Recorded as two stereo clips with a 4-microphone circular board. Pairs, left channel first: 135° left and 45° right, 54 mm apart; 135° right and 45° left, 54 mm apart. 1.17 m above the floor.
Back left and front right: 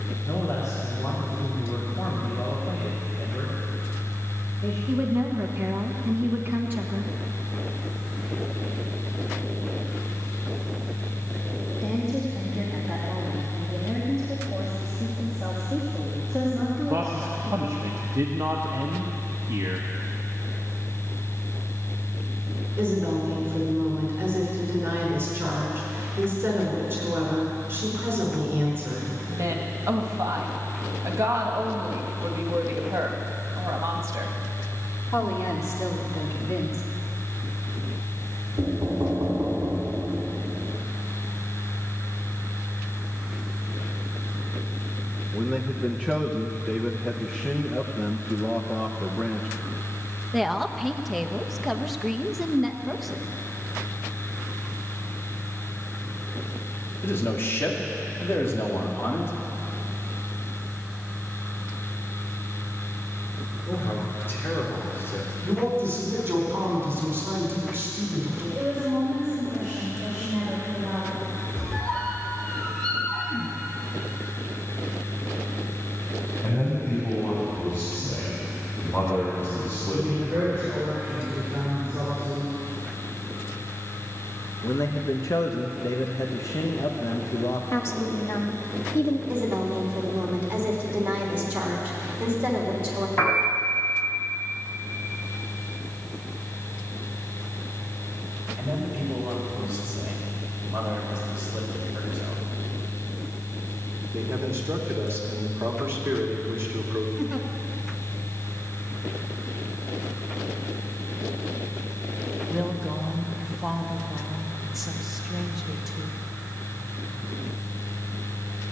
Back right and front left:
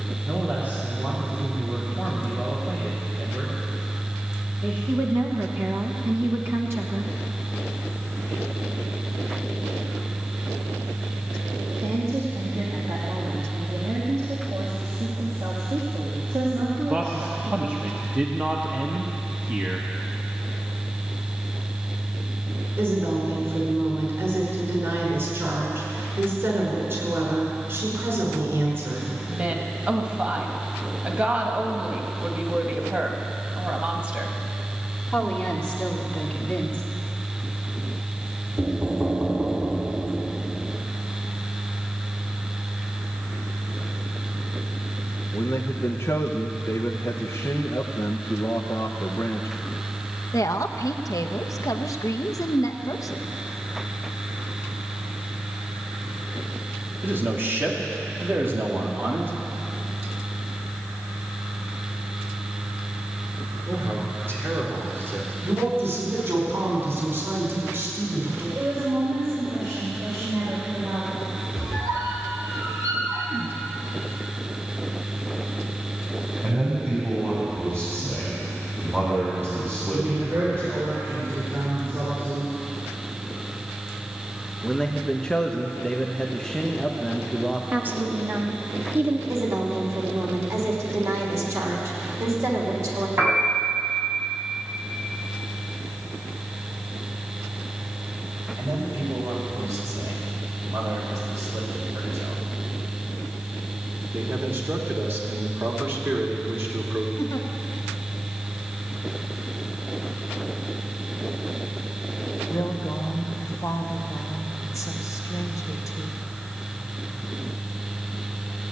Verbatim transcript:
No less than one with whom you were formerly well acquainted, Edward. If he would know her peril, then he would come to her. Bandaged entered at that moment, and the Americans were forced to seat themselves safely, so as not to... Voss's punishment did not end here. Isabel came for the moment as if to deny this charge, instead of which, however, she presently answered. Men, oh fie! A god only would be worthy of her, or a monster. Pollyanna still looked unconvinced. When they had been chosen, David had to shin up them to lock off their branches. They all paint tables, cover screens, and net roses. It is no ship, and there is no one on it. Oh, how terrible is it? You want to submit your palm to some scientific student. It was a moment's impression, but she never forgot it. And then the people were the hosts say, the mother is the slave. The various directions we found themselves in. When they had been chosen, David had to shin up them to law. Absolutely none. Even Isabel made for the moment as if to deny this charge, instead of which, however. And then the people were forced to say, Mother has the slave for herself. They have instructed us in the proper spirit in which to approach. Will gone, father gone, so strangely too.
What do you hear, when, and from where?
0.2 s a man speaking: 105° left, 3 m
4.9 s a woman speaking: 5° left, 1.3 m
11.7 s a woman speaking: 55° left, 1.9 m
16.9 s a man speaking: 20° right, 1.2 m
22.8 s a woman speaking: 5° left, 5 m
29.3 s a woman speaking: 20° right, 2 m
35.1 s a woman speaking: 150° left, 2.5 m
38.6 s knocking: 20° right, 2.0 m
45.3 s a man speaking: 145° right, 0.9 m
50.3 s a woman speaking: 135° right, 0.9 m
57.0 s a man speaking: 90° left, 2.5 m
63.6 s a man speaking: 85° left, 3.5 m
65.4 s a man speaking: 5° left, 4.5 m
68.5 s a woman speaking: 25° left, 4.5 m
71.6 s a squeak: 65° left, 4 m
76.4 s a man speaking: 80° left, 6.5 m
79.9 s a man speaking: 10° left, 3.5 m
84.6 s a man speaking: 150° left, 0.9 m
87.7 s a woman speaking: 100° left, 1.6 m
89.3 s a woman speaking: 15° left, 3 m
93.2 s a piano: 85° left, 5.5 m
98.6 s a man speaking: 25° left, 4.5 m
104.1 s a man speaking: straight ahead, 2.5 m
107.2 s a giggle: 130° right, 2 m
112.5 s a woman speaking: 130° right, 1.7 m